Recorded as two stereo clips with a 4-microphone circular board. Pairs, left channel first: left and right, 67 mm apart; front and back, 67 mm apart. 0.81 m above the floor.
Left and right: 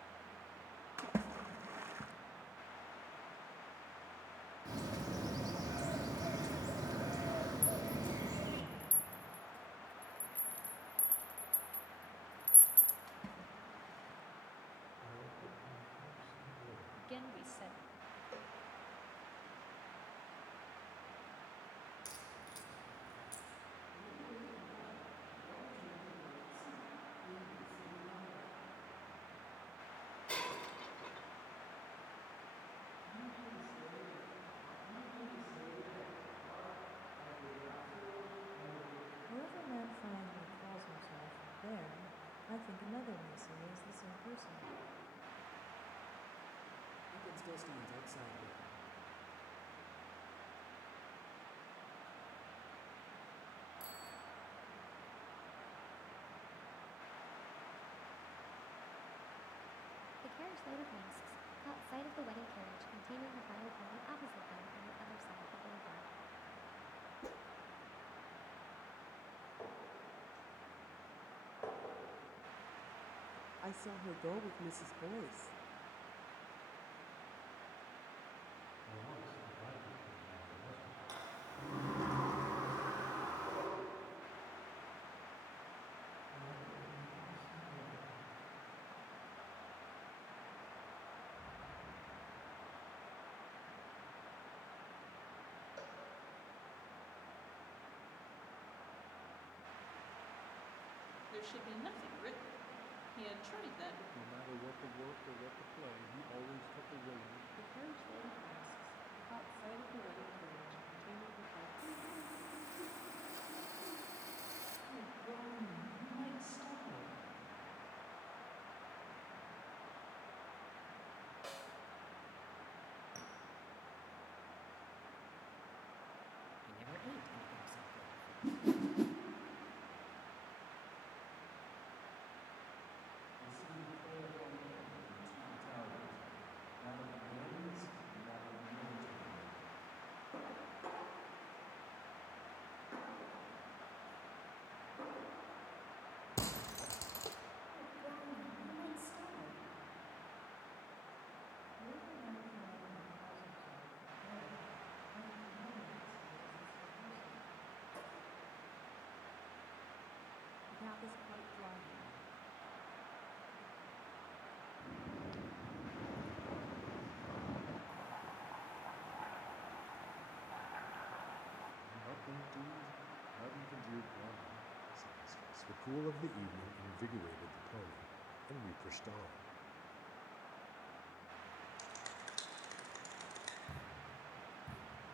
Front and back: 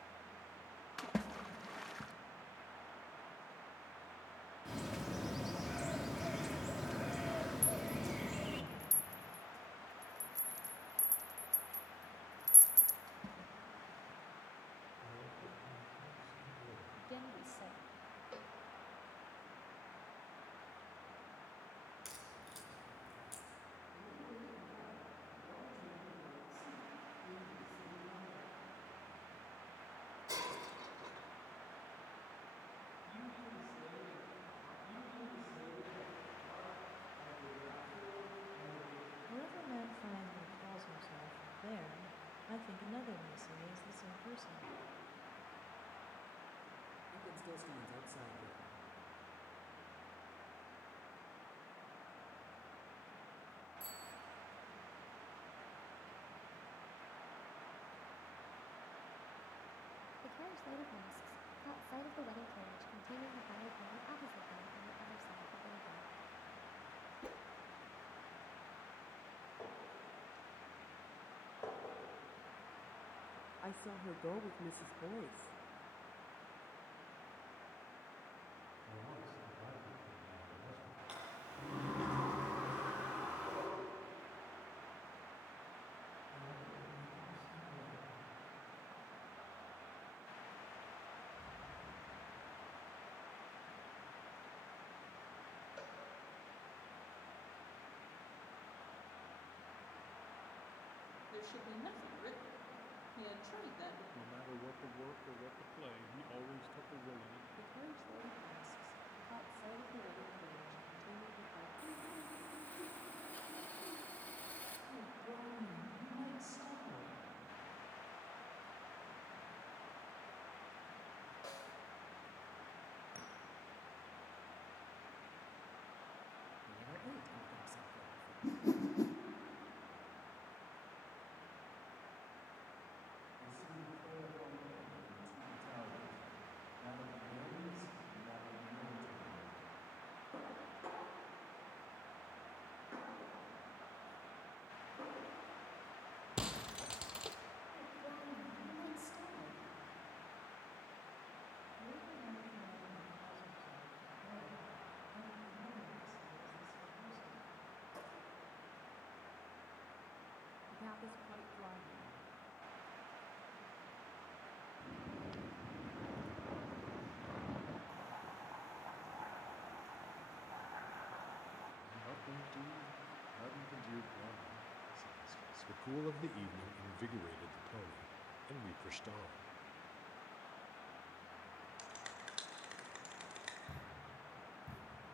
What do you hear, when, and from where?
1.0 s a splash: 85° right, 0.9 m
4.7 s a bird: 100° right, 1.4 m
7.6 s a rattle: 155° left, 0.7 m
13.1 s a splash: straight behind, 2.0 m
15.0 s a man speaking: 20° left, 2.0 m
17.0 s a woman speaking: 10° left, 1.2 m
18.3 s a cowbell: 120° right, 1.3 m
22.1 s a crack: 90° left, 3.5 m
23.9 s a woman speaking: 30° right, 8 m
30.3 s breaking glass: 160° left, 1.4 m
33.1 s a man speaking: 75° left, 6.5 m
34.8 s a man speaking: 85° right, 9.5 m
39.3 s a woman speaking: 75° left, 1.2 m
44.6 s hammering: 55° right, 5.5 m
47.1 s a man speaking: 130° right, 1.8 m
53.8 s a bicycle bell: 65° left, 6 m
60.2 s a woman speaking: 10° right, 0.7 m
67.2 s a whoosh: 110° left, 0.7 m
69.6 s a clink: 40° left, 2.5 m
73.6 s a woman speaking: 60° right, 0.5 m
78.9 s a man speaking: 165° left, 4.5 m
81.1 s a sliding door: 105° right, 7.5 m
86.3 s a man speaking: 95° right, 9 m
91.3 s an explosion: 140° left, 2.5 m
95.8 s a cowbell: 105° right, 3.5 m
101.3 s a woman speaking: 5° left, 1.9 m
104.1 s a man speaking: 85° right, 0.7 m
107.6 s a woman speaking: 160° right, 1.5 m
111.8 s sawing: 60° right, 1.6 m
114.9 s a woman speaking: 165° left, 3 m
121.4 s a snare drum: 5° right, 1.2 m
123.2 s a clink: 130° right, 3.5 m
126.6 s a woman speaking: 155° right, 1.2 m
128.4 s a whoosh: 5° right, 0.6 m
133.4 s a man speaking: 130° left, 4.5 m
140.3 s dishes clattering: 135° right, 7 m
146.4 s breaking glass: 105° left, 1.2 m
147.7 s a woman speaking: 35° right, 3 m
151.8 s a woman speaking: 160° right, 5.5 m
157.9 s a thud: 30° left, 9 m
160.7 s a woman speaking: 125° right, 1.2 m
164.8 s snoring: 95° left, 0.7 m
167.9 s boiling: 155° right, 4 m
171.8 s a man speaking: 75° right, 1.2 m
175.7 s a man speaking: 95° left, 0.6 m
181.8 s a finger snap: 105° left, 1.8 m
183.7 s a thud: 35° left, 2.5 m